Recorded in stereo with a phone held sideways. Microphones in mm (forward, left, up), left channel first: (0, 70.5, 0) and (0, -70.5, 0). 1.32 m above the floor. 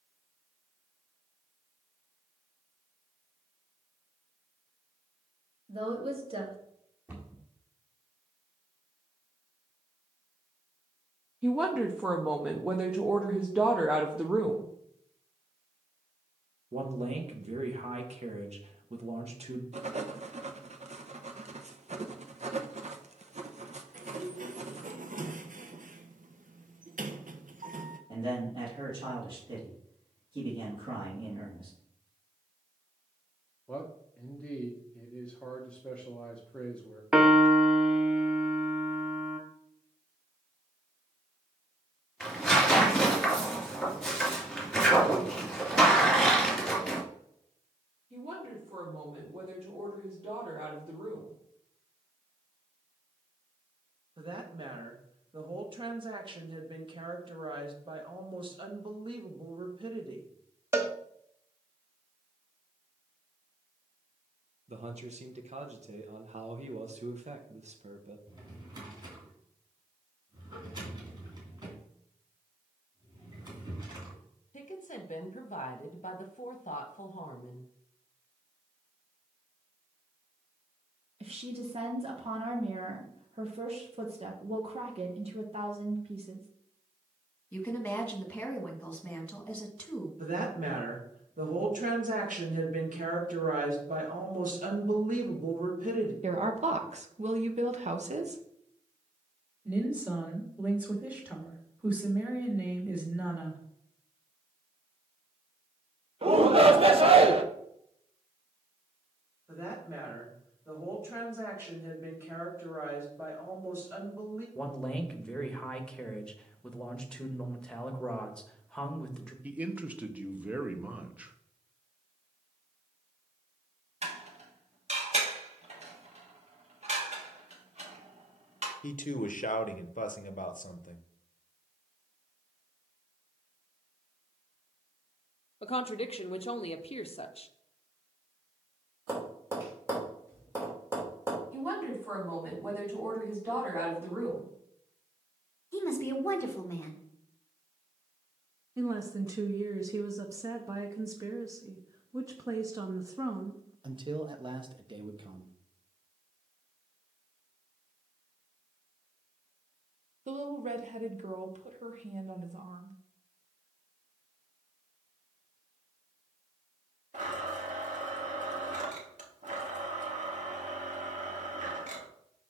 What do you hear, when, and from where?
5.7 s a woman speaking: 45° right (ahead or behind), 2 m
7.1 s a cupboard door: 15° right (ahead or behind), 1.9 m
11.4 s a woman speaking: 5° right (ahead or behind), 0.7 m
16.7 s a man speaking: 55° right (ahead or behind), 1.3 m
19.7 s writing: 55° right (ahead or behind), 0.7 m
23.9 s a sliding door: 80° right, 0.8 m
28.1 s a man speaking: 40° right (ahead or behind), 2.5 m
33.7 s a man speaking: 10° left (ahead or behind), 1.0 m
37.1 s a piano: 5° right (ahead or behind), 0.9 m
42.2 s tearing paper: centre (ahead or behind), 3 m
48.1 s a woman speaking: 45° right (ahead or behind), 3 m
54.2 s a woman speaking: 40° right (ahead or behind), 1.3 m
60.7 s a cowbell: 20° right (ahead or behind), 0.7 m
64.7 s a man speaking: 55° right (ahead or behind), 0.8 m
68.3 s a drawer: 35° right (ahead or behind), 3 m
74.5 s a woman speaking: 60° left (ahead or behind), 0.9 m
81.2 s a woman speaking: 50° right (ahead or behind), 1.1 m
87.5 s a woman speaking: 10° left (ahead or behind), 1.7 m
90.2 s a woman speaking: 80° right, 1.9 m
96.2 s a woman speaking: 60° right (ahead or behind), 1.0 m
99.7 s a woman speaking: 15° right (ahead or behind), 1.9 m
106.2 s a shout: 45° right (ahead or behind), 0.9 m
109.5 s a woman speaking: 20° right (ahead or behind), 3 m
114.5 s a man speaking: 5° left (ahead or behind), 1.2 m
119.4 s a man speaking: 10° right (ahead or behind), 0.8 m
124.0 s dishes clattering: 55° right (ahead or behind), 1.5 m
128.8 s a man speaking: 80° left, 0.6 m
135.6 s a woman speaking: 50° left (ahead or behind), 0.6 m
139.1 s tapping: 20° right (ahead or behind), 3 m
141.5 s a woman speaking: 15° right (ahead or behind), 4 m
145.7 s a woman speaking: 20° left (ahead or behind), 1.2 m
148.8 s a woman speaking: 25° right (ahead or behind), 0.8 m
153.8 s a man speaking: 40° right (ahead or behind), 0.8 m
160.3 s a woman speaking: 60° right (ahead or behind), 1.0 m
167.1 s a blender: 65° right (ahead or behind), 1.5 m